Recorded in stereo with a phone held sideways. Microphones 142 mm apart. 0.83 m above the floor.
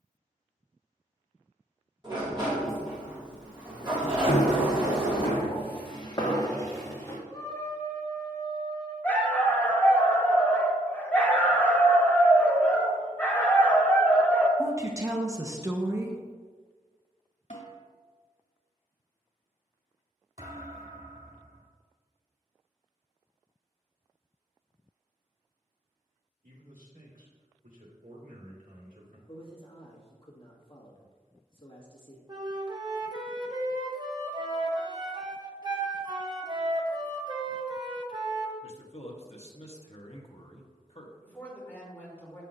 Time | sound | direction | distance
2.0 | a sliding door | 30° right (ahead or behind) | 2 m
4.3 | footsteps | 60° left (ahead or behind) | 1.6 m
7.3 | a trumpet | 30° left (ahead or behind) | 3 m
9.0 | a dog barking | 10° left (ahead or behind) | 1.0 m
14.6 | a woman speaking | 20° right (ahead or behind) | 0.7 m
17.5 | a snare drum | 60° left (ahead or behind) | 1.8 m
20.4 | a thud | 65° right (ahead or behind) | 2.0 m
26.4 | a man speaking | 80° right | 1.9 m
29.3 | a man speaking | 40° left (ahead or behind) | 1.5 m
32.3 | a flute | 30° right (ahead or behind) | 0.8 m
38.6 | a man speaking | 45° left (ahead or behind) | 0.9 m
41.2 | a woman speaking | 15° left (ahead or behind) | 2.5 m